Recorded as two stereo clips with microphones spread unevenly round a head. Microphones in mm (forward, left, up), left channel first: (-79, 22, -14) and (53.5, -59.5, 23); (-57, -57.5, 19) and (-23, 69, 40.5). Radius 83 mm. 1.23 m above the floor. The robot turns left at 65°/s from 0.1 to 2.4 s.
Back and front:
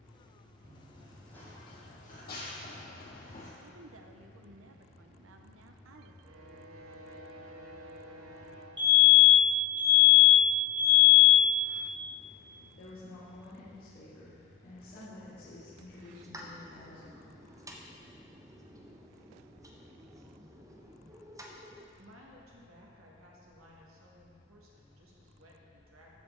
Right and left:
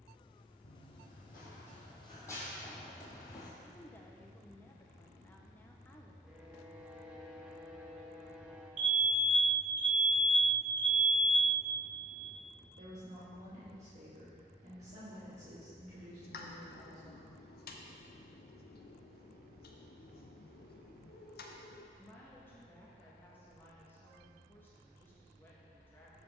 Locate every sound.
0.6 s running footsteps: 85° right, 3 m; by 3.5 s 170° right, 2 m
3.6 s a woman speaking: 30° right, 0.6 m
6.2 s a violin: 10° right, 0.6 m
8.8 s a fire alarm: 40° left, 2 m
12.8 s a woman speaking: 115° left, 2.5 m
16.2 s a pop: 105° right, 0.9 m
22.0 s a woman speaking: 30° right, 1.6 m